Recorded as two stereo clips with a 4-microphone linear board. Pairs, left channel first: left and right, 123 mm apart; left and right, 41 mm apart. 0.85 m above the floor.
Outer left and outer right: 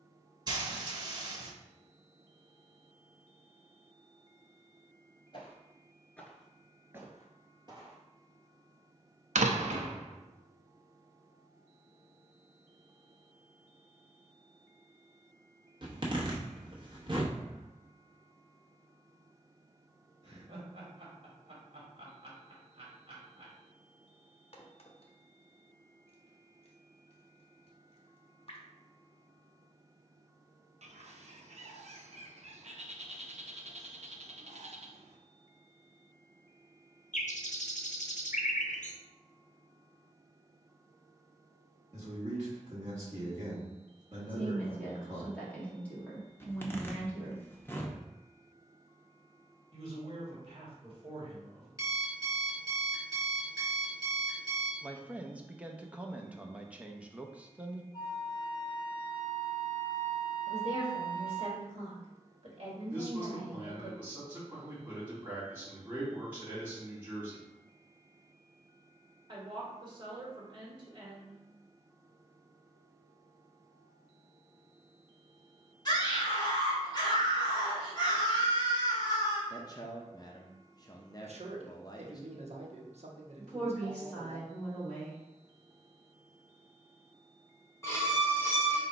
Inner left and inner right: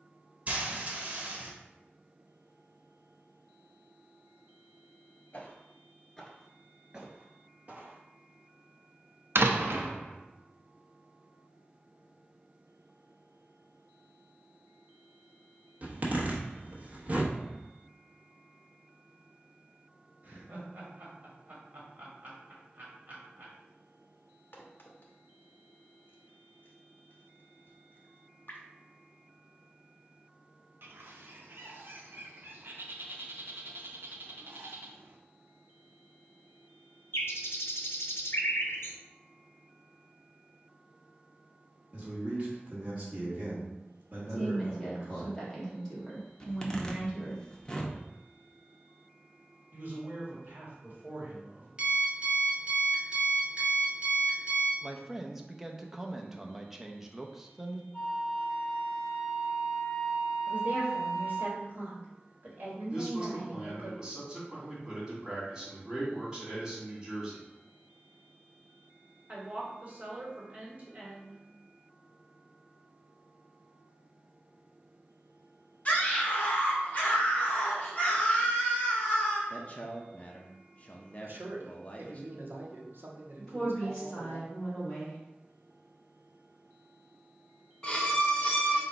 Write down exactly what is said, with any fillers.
As we reached the Nevsky again, another Demons animal get caught. So beckoned him to her, and when he ran to her, he was aware of a path before him of... My friends began to comment on my changed looks, and... I was there for him near seven o'clock, but Edmund This was the plan that was subsequently put into practice in the Great Works at Edison, New Jersey. I walked the cellar from end to end. That child, madam, shall never sure, dwell life. Presume as I do, something that includes poor beast sighed and went away.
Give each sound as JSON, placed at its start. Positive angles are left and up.
{"t": 0.5, "sound": "frying", "side_deg": -35, "distance_m": 0.8}
{"t": 5.3, "sound": "footsteps", "side_deg": 40, "distance_m": 1.0}
{"t": 9.3, "sound": "a door slam", "side_deg": -70, "distance_m": 0.6}
{"t": 15.8, "sound": "a zipper", "side_deg": -40, "distance_m": 1.0}
{"t": 20.2, "sound": "laughter", "side_deg": -45, "distance_m": 1.6}
{"t": 24.5, "sound": "a crack", "side_deg": 50, "distance_m": 0.8}
{"t": 30.8, "sound": "a bird", "side_deg": -60, "distance_m": 0.6}
{"t": 37.1, "sound": "a bird", "side_deg": 80, "distance_m": 0.6}
{"t": 41.9, "sound": "a man speaking", "side_deg": -30, "distance_m": 1.4}
{"t": 44.3, "sound": "a woman speaking", "side_deg": 10, "distance_m": 1.4}
{"t": 46.4, "sound": "a zipper", "side_deg": 15, "distance_m": 0.7}
{"t": 49.7, "sound": "a man speaking", "side_deg": -45, "distance_m": 1.6}
{"t": 51.8, "sound": "an alarm clock", "side_deg": -30, "distance_m": 1.3}
{"t": 54.8, "sound": "a man speaking", "side_deg": -10, "distance_m": 0.5}
{"t": 57.9, "sound": "a flute", "side_deg": 35, "distance_m": 2.0}
{"t": 60.5, "sound": "a woman speaking", "side_deg": -50, "distance_m": 1.4}
{"t": 62.9, "sound": "a man speaking", "side_deg": -15, "distance_m": 2.0}
{"t": 69.3, "sound": "a woman speaking", "side_deg": -35, "distance_m": 1.6}
{"t": 75.8, "sound": "a scream", "side_deg": 35, "distance_m": 1.9}
{"t": 79.5, "sound": "a man speaking", "side_deg": 30, "distance_m": 0.5}
{"t": 81.2, "sound": "a man speaking", "side_deg": -60, "distance_m": 0.8}
{"t": 83.4, "sound": "a woman speaking", "side_deg": 10, "distance_m": 1.5}
{"t": 87.8, "sound": "a violin", "side_deg": 20, "distance_m": 1.0}